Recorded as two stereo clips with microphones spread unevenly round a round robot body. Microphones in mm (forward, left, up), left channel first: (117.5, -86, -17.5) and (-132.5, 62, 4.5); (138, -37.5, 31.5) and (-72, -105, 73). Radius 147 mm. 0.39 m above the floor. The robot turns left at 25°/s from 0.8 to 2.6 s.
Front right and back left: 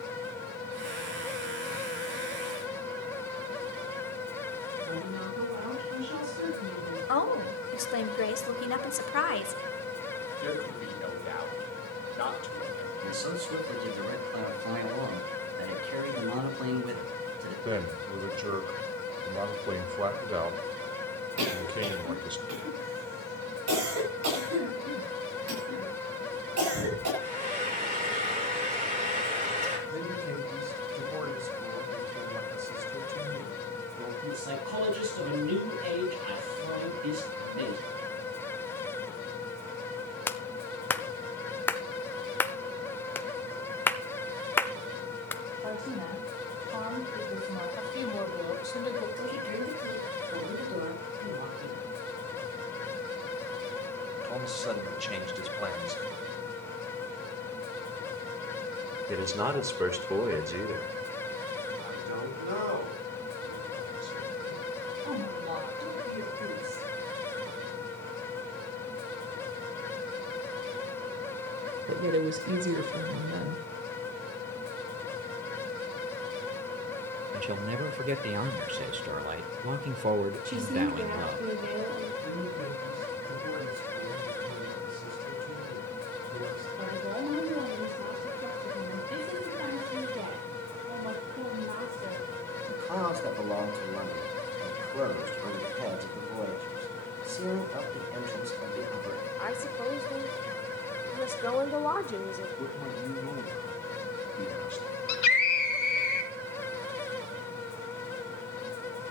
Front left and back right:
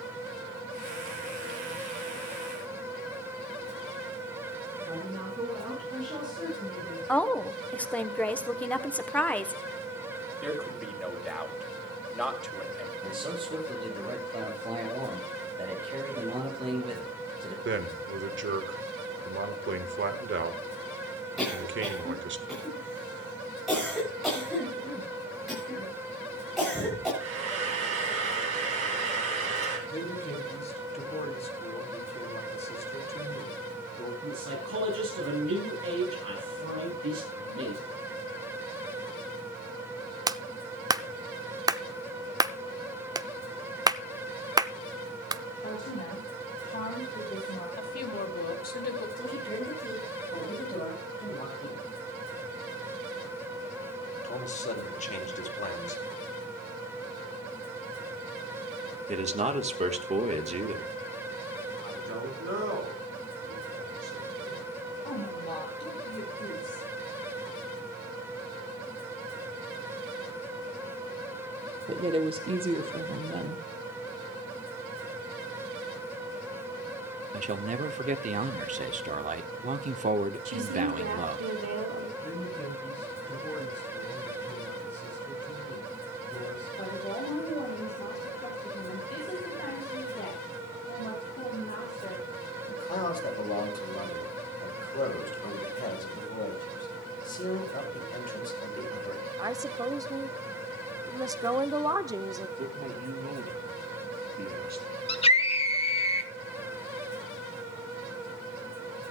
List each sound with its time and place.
4.8 s a woman speaking: 120° left, 5 m
7.1 s a woman speaking: 55° right, 1.3 m
10.4 s a man speaking: 70° right, 2.5 m
13.0 s a man speaking: 125° left, 3.5 m
17.6 s a man speaking: 135° right, 1.7 m
21.4 s a cough: 105° left, 8 m
27.2 s frying: 145° right, 3.5 m
29.9 s a man speaking: 65° left, 2.5 m
34.2 s a man speaking: 155° left, 9.5 m
40.3 s a clap: 85° right, 0.6 m
45.6 s a woman speaking: 70° left, 3.5 m
47.8 s a woman speaking: 40° left, 2.5 m
49.2 s a woman speaking: 85° left, 4.5 m
54.2 s a man speaking: 55° left, 2.5 m
59.1 s a man speaking: 135° right, 1.4 m
61.8 s a man speaking: 150° left, 5.5 m
65.0 s a woman speaking: 80° left, 5.5 m
71.9 s a woman speaking: 135° left, 1.2 m
77.3 s a man speaking: straight behind, 0.8 m
80.5 s a woman speaking: 145° right, 4 m
82.2 s a man speaking: 100° left, 7 m
86.8 s a woman speaking: 80° left, 3.5 m
92.6 s a man speaking: 65° left, 3 m
99.4 s a woman speaking: 85° right, 0.8 m
102.6 s a man speaking: 110° right, 3 m
105.1 s a scream: 40° right, 1.8 m